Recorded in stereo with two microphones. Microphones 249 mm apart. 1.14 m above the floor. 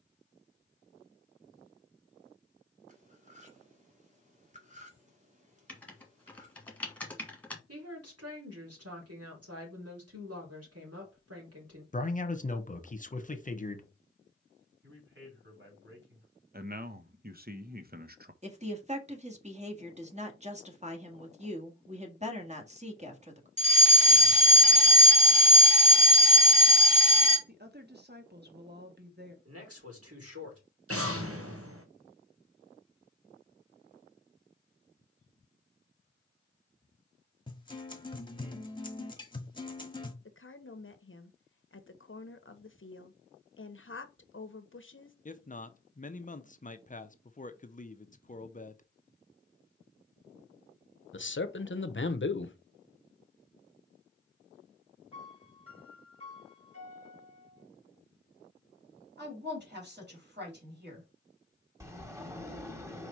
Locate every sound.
2.9 s cutlery clinking: 30° right (ahead or behind), 2 m
5.7 s writing: 5° left (ahead or behind), 1.8 m
7.7 s a woman speaking: 75° right (ahead or behind), 3.5 m
11.9 s a man speaking: 30° left (ahead or behind), 1.2 m
14.8 s a man speaking: 50° right (ahead or behind), 3.5 m
16.5 s a man speaking: 40° right (ahead or behind), 0.9 m
18.4 s a woman speaking: 25° right (ahead or behind), 1.7 m
23.6 s a fire alarm: 30° right (ahead or behind), 2.5 m
27.5 s a woman speaking: 40° right (ahead or behind), 1.5 m
29.4 s a man speaking: 70° right (ahead or behind), 4 m
30.9 s an explosion: 65° right (ahead or behind), 1.2 m
37.5 s a guitar: 20° left (ahead or behind), 1.2 m
40.2 s a woman speaking: 55° left (ahead or behind), 1.0 m
45.2 s a man speaking: 30° left (ahead or behind), 0.8 m
51.1 s a man speaking: 50° left (ahead or behind), 0.8 m
55.1 s a piano: 60° right (ahead or behind), 2.5 m
59.2 s a woman speaking: 45° right (ahead or behind), 3.5 m
61.8 s a sliding door: 10° right (ahead or behind), 1.4 m